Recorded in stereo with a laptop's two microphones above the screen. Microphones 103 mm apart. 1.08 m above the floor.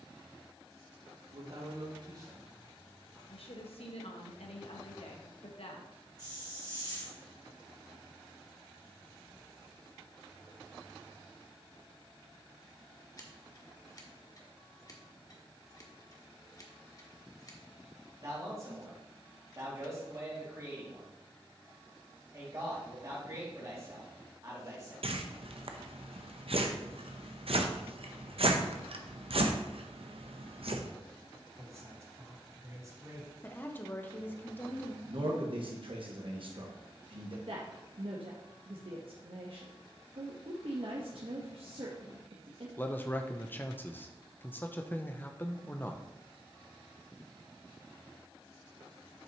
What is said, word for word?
Votare la notizia. I should have seen it on any other day, but that. Thou lonesome one, thou goest the way of the creating one. A God wilt thou create for thyself, out of thyself. Hillside's fought, the day is great. But afterward he was condemned. Nor could they see traces of any struggle. Any that, no doubt, was the explanation. Though it would be nice to know for certain if the... Let us reckon the chances. Can such a thing happen or not?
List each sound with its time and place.
1.3 s a man speaking: 60° right (ahead or behind), 2 m; by 3.2 s centre (ahead or behind), 1.8 m
3.3 s a woman speaking: 70° left (ahead or behind), 1.3 m
6.2 s a hiss: 45° left (ahead or behind), 2.5 m
13.2 s scissors: 40° left (ahead or behind), 1.2 m
18.2 s a man speaking: 30° right (ahead or behind), 2.5 m
25.0 s a whoosh: 70° right (ahead or behind), 0.6 m
31.6 s a man speaking: 40° right (ahead or behind), 3.5 m
33.4 s a woman speaking: 20° left (ahead or behind), 1.0 m
35.0 s a man speaking: 60° right (ahead or behind), 1.2 m
37.5 s a woman speaking: 65° right (ahead or behind), 1.1 m
42.8 s a man speaking: 20° left (ahead or behind), 0.5 m